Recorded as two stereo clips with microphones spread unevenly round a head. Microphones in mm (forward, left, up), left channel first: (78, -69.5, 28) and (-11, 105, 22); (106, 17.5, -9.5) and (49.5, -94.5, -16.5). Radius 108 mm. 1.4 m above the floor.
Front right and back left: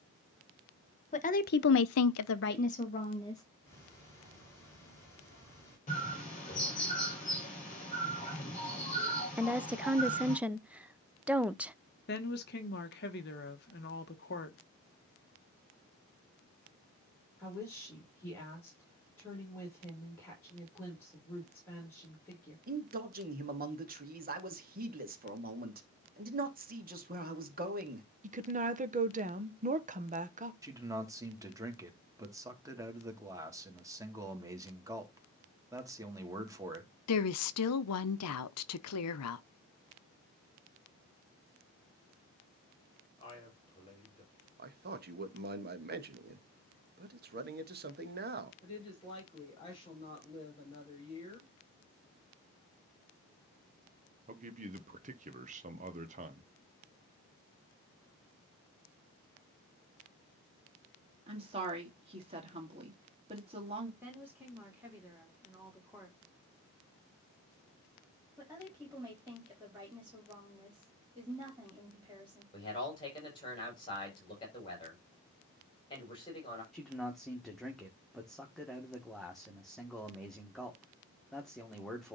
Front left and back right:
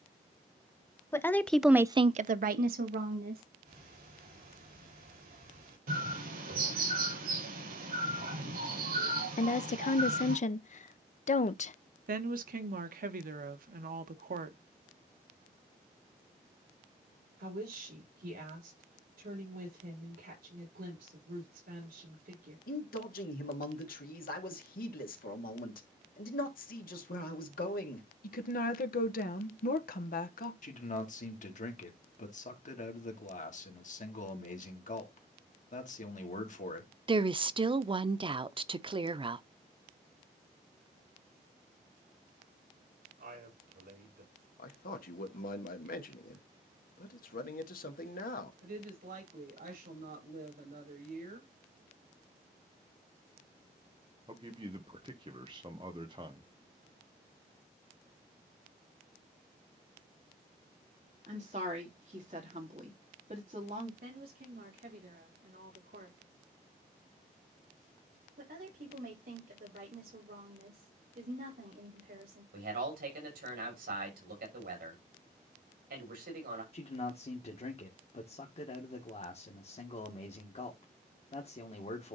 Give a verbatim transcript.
What other people may think of the rightness or wrongness. And as to condescension, don't. Then was King Mark heavy thereof, and all the court. How is she? He asked, turning with him and catching a glimpse of Ruth's vanishing figure. In dodging him among the trees, I was heedless for a moment, and did not see just where I was going. He could neither go down, nor come back up. She did not seem to drink it, but sucked it out of the glass in a single amazing gulp. That's the only word for it. There is still one doubt to clear up. I have played the... I thought you wouldn't mind my mentioning it, but it's running into something now. But it is likely I shall not live another year. I'll give you the particulars some other time. I'm sorry, he said humbly, but it's a long... Then was King Mark heavy thereof, and all the court. What other people may think of the rightness or wrongness is nothing in comparison. We had all taken a turn outside to look at the weather, and were sitting on a... She did not seem to drink it, but sucked it out of the glass in a single amazing gulp. That's the only word for it.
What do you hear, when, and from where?
1.1 s a woman speaking: 10° right, 1.3 m; by 3.4 s 140° right, 1.8 m
3.6 s ticking: 140° right, 4 m
5.9 s a bird: 120° right, 5 m
9.4 s a woman speaking: 35° left, 0.8 m
12.1 s a woman speaking: 110° right, 1.3 m
17.4 s a woman speaking: 145° right, 4.5 m
22.7 s a man speaking: 70° left, 2.5 m
28.2 s a woman speaking: 65° left, 1.3 m
30.6 s a man speaking: 45° left, 2.5 m
37.1 s a woman speaking: 65° right, 0.9 m
43.2 s a man speaking: 135° right, 4.5 m
44.6 s a man speaking: 75° left, 1.5 m
48.6 s a woman speaking: 135° right, 5 m
54.3 s a man speaking: 175° left, 1.3 m
61.3 s a woman speaking: 175° right, 2.5 m
64.0 s a woman speaking: 160° right, 3.5 m
68.4 s a woman speaking: 160° right, 4.5 m
72.5 s a man speaking: 135° right, 5.5 m
76.7 s a man speaking: 25° left, 1.7 m